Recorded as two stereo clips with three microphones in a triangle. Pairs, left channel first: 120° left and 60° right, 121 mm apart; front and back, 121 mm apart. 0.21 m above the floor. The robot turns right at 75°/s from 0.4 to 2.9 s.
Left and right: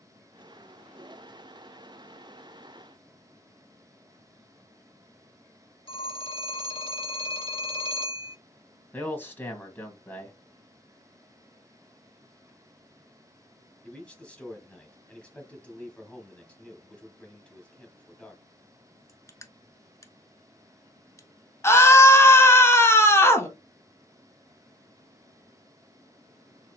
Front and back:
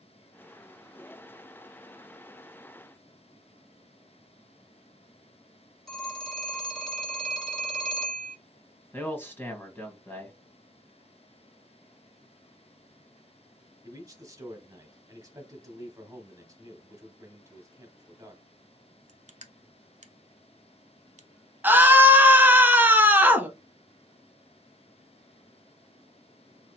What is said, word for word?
They all stammer, don't they? He reached the store at night, and expected to leave for home the next noon, which would bring him to his camp before dark. Ah!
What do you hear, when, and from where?
5.9 s a phone ringing: 85° left, 1.4 m
8.9 s a man speaking: 55° left, 1.3 m
13.8 s a man speaking: 170° right, 1.2 m
19.1 s crushing: straight behind, 0.6 m
21.6 s a scream: 135° left, 1.0 m